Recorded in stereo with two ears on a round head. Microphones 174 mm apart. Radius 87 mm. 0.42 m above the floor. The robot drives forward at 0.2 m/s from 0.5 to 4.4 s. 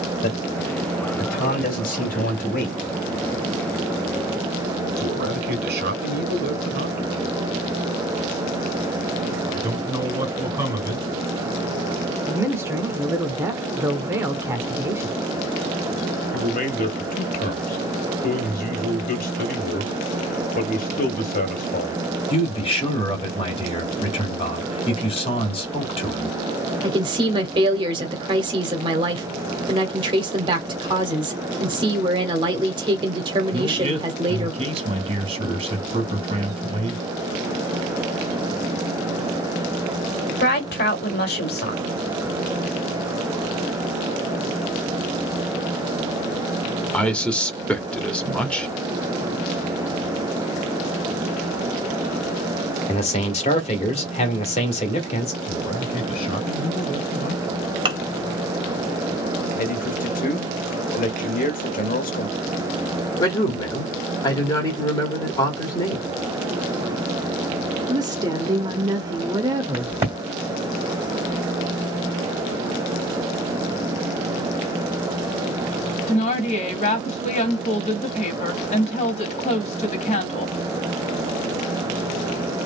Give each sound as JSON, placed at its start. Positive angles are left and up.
{"t": 0.2, "sound": "a man speaking", "side_deg": 45, "distance_m": 2.0}
{"t": 5.0, "sound": "a man speaking", "side_deg": -55, "distance_m": 1.8}
{"t": 9.5, "sound": "a man speaking", "side_deg": -20, "distance_m": 3.0}
{"t": 12.3, "sound": "a man speaking", "side_deg": -15, "distance_m": 0.8}
{"t": 16.3, "sound": "a man speaking", "side_deg": 45, "distance_m": 1.9}
{"t": 22.3, "sound": "a man speaking", "side_deg": 30, "distance_m": 2.5}
{"t": 26.8, "sound": "a woman speaking", "side_deg": -25, "distance_m": 1.1}
{"t": 33.5, "sound": "a man speaking", "side_deg": -30, "distance_m": 2.5}
{"t": 40.4, "sound": "a woman speaking", "side_deg": 55, "distance_m": 1.5}
{"t": 46.9, "sound": "a man speaking", "side_deg": 5, "distance_m": 1.2}
{"t": 52.9, "sound": "a man speaking", "side_deg": 35, "distance_m": 1.7}
{"t": 55.4, "sound": "a man speaking", "side_deg": 35, "distance_m": 1.8}
{"t": 57.9, "sound": "dishes clattering", "side_deg": -25, "distance_m": 1.1}
{"t": 59.5, "sound": "a man speaking", "side_deg": 45, "distance_m": 1.1}
{"t": 63.2, "sound": "a man speaking", "side_deg": 20, "distance_m": 1.7}
{"t": 67.9, "sound": "a woman speaking", "side_deg": -20, "distance_m": 0.9}
{"t": 69.7, "sound": "a crack", "side_deg": -10, "distance_m": 3.0}
{"t": 76.1, "sound": "a woman speaking", "side_deg": 35, "distance_m": 2.0}